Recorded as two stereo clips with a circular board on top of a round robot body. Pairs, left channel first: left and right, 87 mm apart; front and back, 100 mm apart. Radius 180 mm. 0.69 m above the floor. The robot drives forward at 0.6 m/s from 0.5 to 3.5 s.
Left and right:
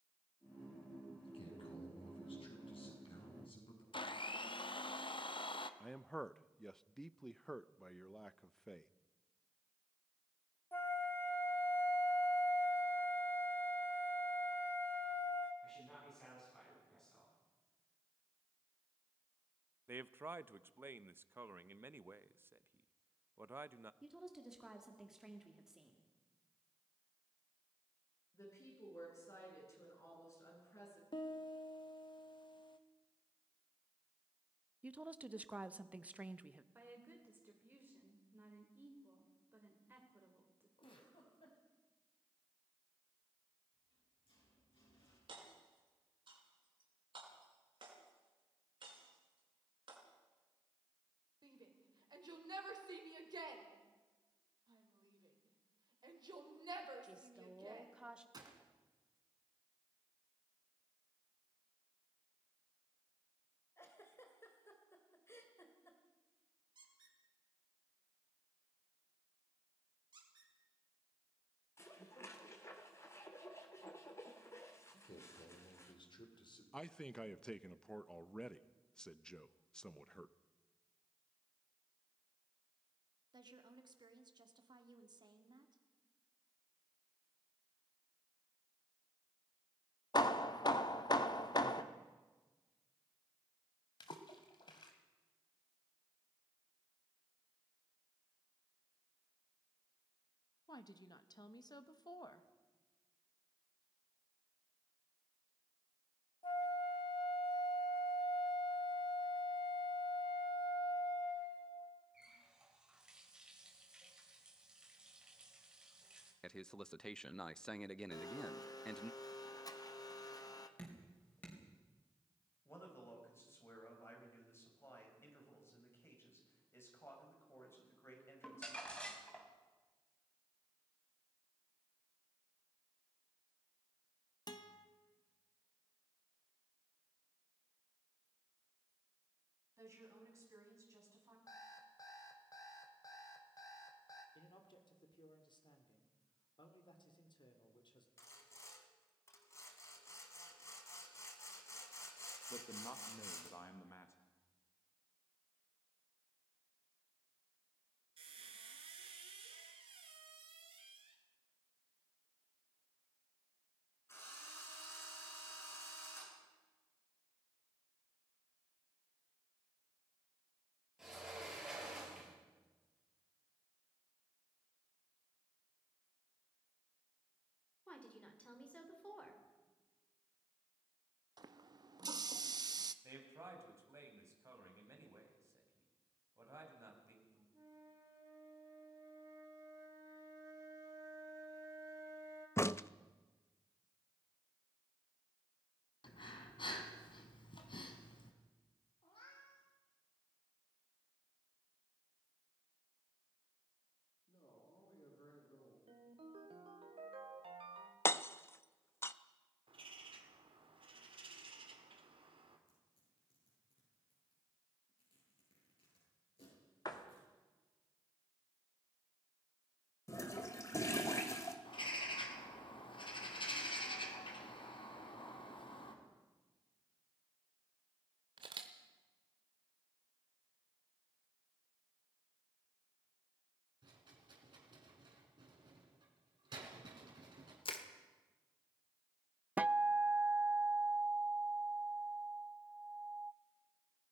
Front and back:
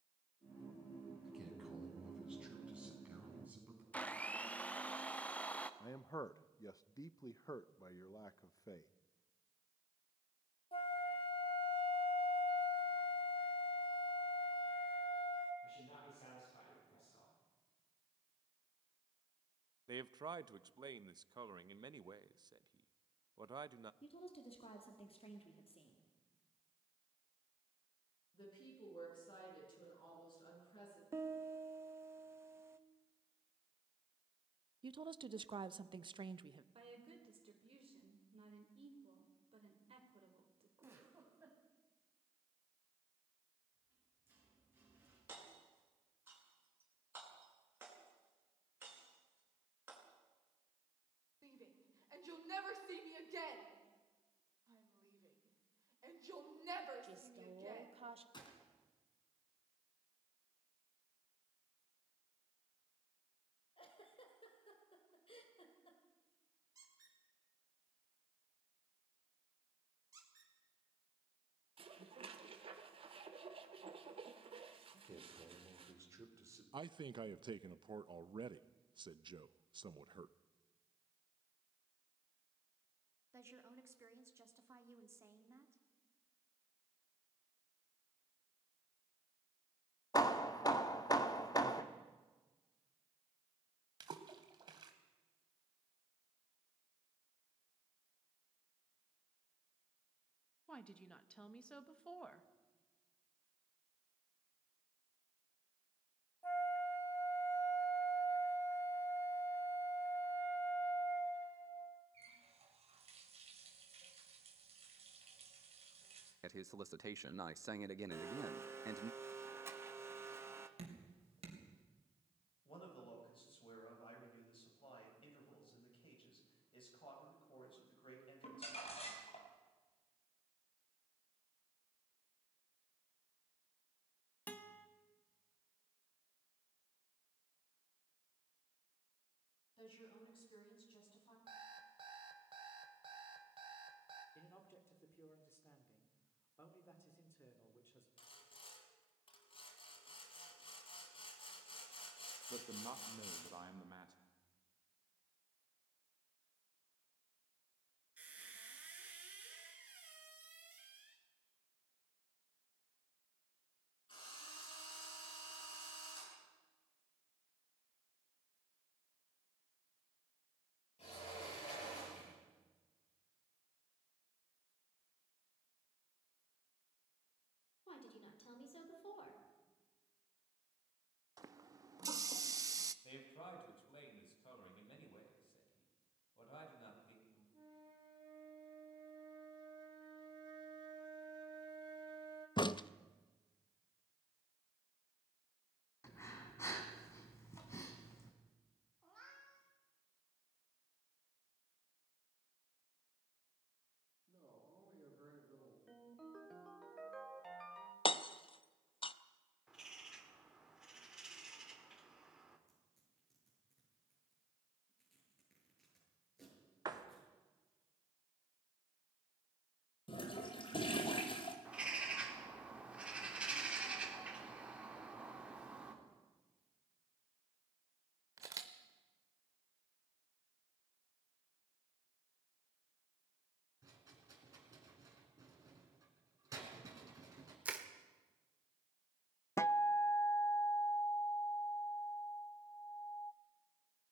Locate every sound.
1.2 s a man speaking: 95° left, 6 m; by 3.8 s 105° left, 6 m
3.9 s a blender: 75° left, 1.0 m
5.8 s a man speaking: 10° left, 0.7 m
10.7 s a flute: 25° left, 2 m
15.6 s a man speaking: 5° left, 9.5 m
19.9 s a man speaking: 145° right, 0.7 m
24.0 s a woman speaking: 5° right, 2 m
28.3 s a woman speaking: 40° left, 9.5 m
31.1 s a piano: 115° left, 1.3 m
34.8 s a woman speaking: 160° right, 1.0 m
36.8 s a woman speaking: 155° right, 2.5 m
40.8 s a giggle: 115° left, 3.5 m
43.7 s a rattle: 110° left, 9.5 m
45.3 s hammering: 110° right, 5.5 m
51.4 s a shout: 125° right, 3.5 m
57.0 s a woman speaking: 165° right, 1.7 m
58.3 s a gunshot: 45° right, 3 m
63.8 s a giggle: 30° left, 2.5 m
66.8 s a squeak: 120° right, 5 m
71.8 s dishes clattering: 150° left, 1.8 m
74.9 s a man speaking: 120° left, 3 m
76.7 s a man speaking: 170° left, 0.7 m
83.3 s a woman speaking: 120° right, 2 m
90.1 s hammering: 55° left, 1.0 m
94.0 s a splash: 130° left, 1.0 m
100.7 s a woman speaking: 75° left, 1.5 m
106.4 s a flute: 70° left, 1.1 m
112.1 s a running tap: 170° right, 3 m
116.4 s a man speaking: 170° left, 0.6 m
118.1 s a blender: 120° left, 1.6 m
120.8 s dripping: 165° left, 4 m
122.7 s a man speaking: 30° left, 5.5 m
128.4 s crumpling: 15° left, 3.5 m
134.5 s a guitar: 70° left, 1.7 m
139.8 s a woman speaking: 35° right, 7 m
141.5 s an alarm clock: 140° left, 2 m
144.3 s a man speaking: 65° left, 2.5 m
148.2 s sawing: 35° left, 1.9 m
152.5 s a man speaking: 145° left, 1.4 m
158.2 s a squeak: 105° right, 1.2 m
164.1 s a drill: 35° left, 9 m
171.0 s a sliding door: 5° right, 9.5 m
177.9 s a woman speaking: 15° left, 3 m
181.4 s a running tap: 125° right, 0.8 m
183.0 s a man speaking: 30° right, 5 m
187.5 s a flute: 135° right, 3.5 m
192.6 s a crack: 35° left, 0.6 m
196.0 s breathing: 65° left, 2 m
199.0 s a cat meowing: 80° left, 6.5 m
204.3 s a man speaking: 125° left, 9 m
205.9 s a ringtone: 90° right, 1.8 m
208.1 s hammering: 30° left, 0.6 m
209.7 s a bird: 95° right, 2 m
212.7 s tearing paper: 85° left, 9 m
216.8 s a door slam: 130° left, 1.8 m
220.1 s a toilet flushing: 35° left, 1.7 m
221.7 s a bird: 100° left, 3 m
228.4 s a camera shutter: 120° right, 0.6 m
233.8 s a rattle: 120° right, 3.5 m
237.7 s crushing: 105° left, 1.6 m
239.6 s a guitar: 30° right, 0.7 m